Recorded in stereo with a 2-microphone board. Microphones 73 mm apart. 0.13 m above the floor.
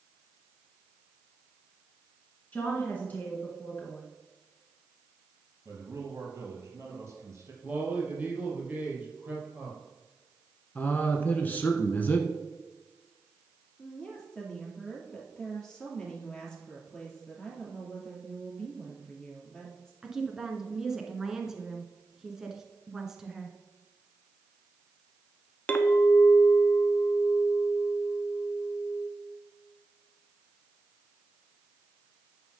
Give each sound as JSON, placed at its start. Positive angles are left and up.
{"t": 2.5, "sound": "a woman speaking", "side_deg": 20, "distance_m": 1.7}
{"t": 5.7, "sound": "a man speaking", "side_deg": -40, "distance_m": 3.5}
{"t": 7.6, "sound": "a man speaking", "side_deg": -20, "distance_m": 3.5}
{"t": 10.8, "sound": "a man speaking", "side_deg": 25, "distance_m": 1.2}
{"t": 13.8, "sound": "a woman speaking", "side_deg": 10, "distance_m": 2.5}
{"t": 20.0, "sound": "a woman speaking", "side_deg": -5, "distance_m": 1.3}
{"t": 25.7, "sound": "a clink", "side_deg": 20, "distance_m": 0.8}